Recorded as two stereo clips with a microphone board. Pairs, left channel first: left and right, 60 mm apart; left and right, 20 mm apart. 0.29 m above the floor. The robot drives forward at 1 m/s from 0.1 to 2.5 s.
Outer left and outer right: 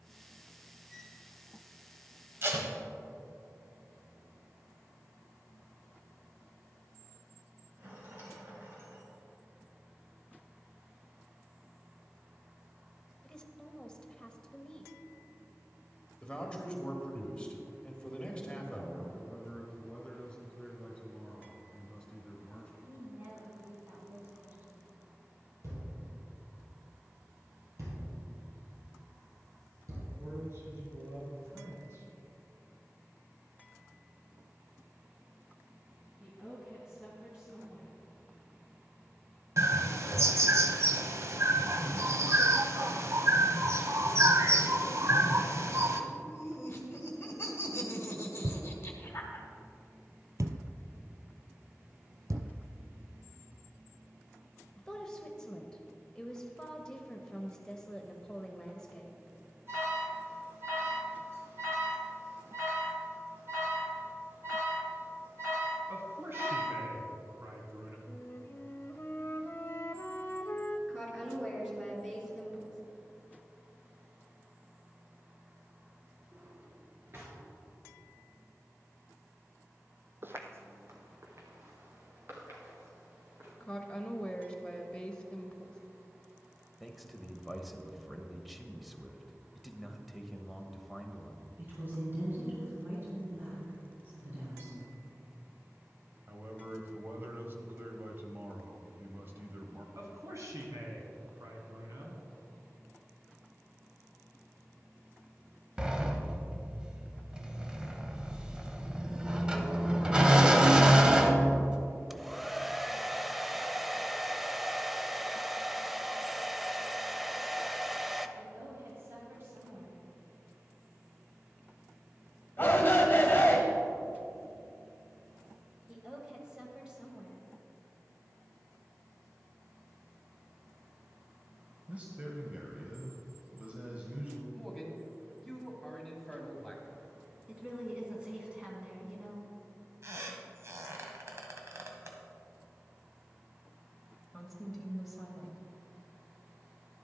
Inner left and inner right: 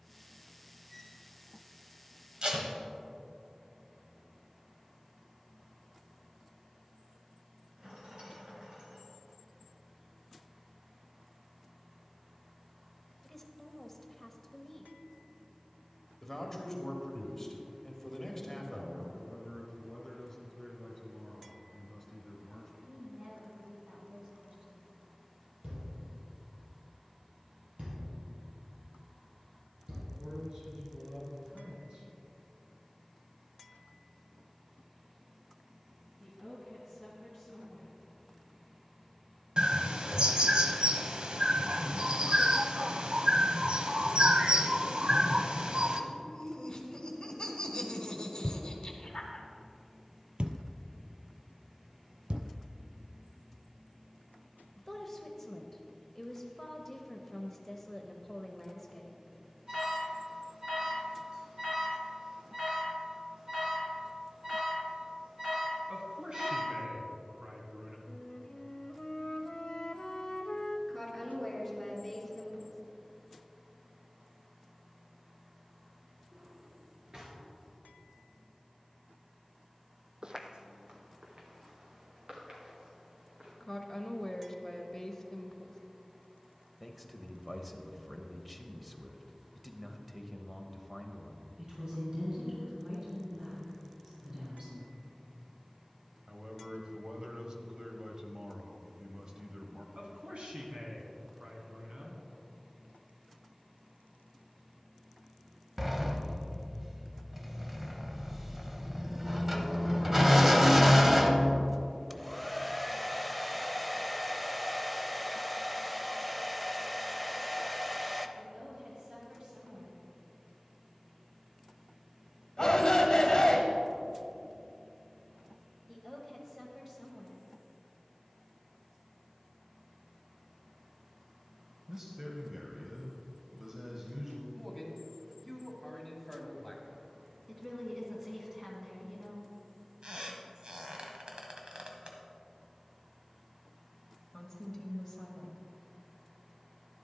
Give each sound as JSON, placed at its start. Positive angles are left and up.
{"t": 0.9, "sound": "a squeak", "side_deg": -5, "distance_m": 3.0}
{"t": 2.4, "sound": "tape being pulled", "side_deg": -45, "distance_m": 1.5}
{"t": 7.8, "sound": "a rattle", "side_deg": -45, "distance_m": 3.0}
{"t": 13.2, "sound": "a woman speaking", "side_deg": 15, "distance_m": 1.0}
{"t": 16.2, "sound": "a man speaking", "side_deg": 20, "distance_m": 1.5}
{"t": 19.1, "sound": "a man speaking", "side_deg": 15, "distance_m": 3.0}
{"t": 22.8, "sound": "a woman speaking", "side_deg": -35, "distance_m": 3.0}
{"t": 25.6, "sound": "a thud", "side_deg": -65, "distance_m": 4.0}
{"t": 30.2, "sound": "a man speaking", "side_deg": -50, "distance_m": 4.0}
{"t": 36.2, "sound": "a woman speaking", "side_deg": -15, "distance_m": 2.5}
{"t": 39.6, "sound": "a bird", "side_deg": -55, "distance_m": 0.8}
{"t": 46.1, "sound": "laughter", "side_deg": 30, "distance_m": 1.4}
{"t": 48.4, "sound": "a thud", "side_deg": -65, "distance_m": 0.6}
{"t": 54.8, "sound": "a woman speaking", "side_deg": 10, "distance_m": 0.9}
{"t": 59.7, "sound": "an alarm", "side_deg": -50, "distance_m": 3.5}
{"t": 65.9, "sound": "a man speaking", "side_deg": -45, "distance_m": 2.5}
{"t": 68.1, "sound": "a flute", "side_deg": 40, "distance_m": 0.7}
{"t": 70.9, "sound": "a woman speaking", "side_deg": -10, "distance_m": 3.5}
{"t": 76.3, "sound": "a drawer", "side_deg": -45, "distance_m": 3.0}
{"t": 80.2, "sound": "footsteps", "side_deg": -40, "distance_m": 0.7}
{"t": 83.6, "sound": "a woman speaking", "side_deg": 15, "distance_m": 0.9}
{"t": 86.8, "sound": "a man speaking", "side_deg": 0, "distance_m": 1.0}
{"t": 91.6, "sound": "a woman speaking", "side_deg": -40, "distance_m": 4.0}
{"t": 96.3, "sound": "a man speaking", "side_deg": -40, "distance_m": 1.3}
{"t": 100.0, "sound": "a man speaking", "side_deg": -65, "distance_m": 2.5}
{"t": 105.8, "sound": "a sliding door", "side_deg": -15, "distance_m": 0.9}
{"t": 112.1, "sound": "a hair dryer", "side_deg": -5, "distance_m": 0.6}
{"t": 118.4, "sound": "a woman speaking", "side_deg": -45, "distance_m": 1.6}
{"t": 122.6, "sound": "a shout", "side_deg": 35, "distance_m": 1.4}
{"t": 125.9, "sound": "a woman speaking", "side_deg": -15, "distance_m": 1.6}
{"t": 131.9, "sound": "a man speaking", "side_deg": -25, "distance_m": 1.2}
{"t": 134.5, "sound": "a man speaking", "side_deg": 0, "distance_m": 1.8}
{"t": 137.5, "sound": "a woman speaking", "side_deg": -20, "distance_m": 2.5}
{"t": 140.0, "sound": "a squeak", "side_deg": -50, "distance_m": 1.4}
{"t": 144.3, "sound": "a woman speaking", "side_deg": 0, "distance_m": 1.3}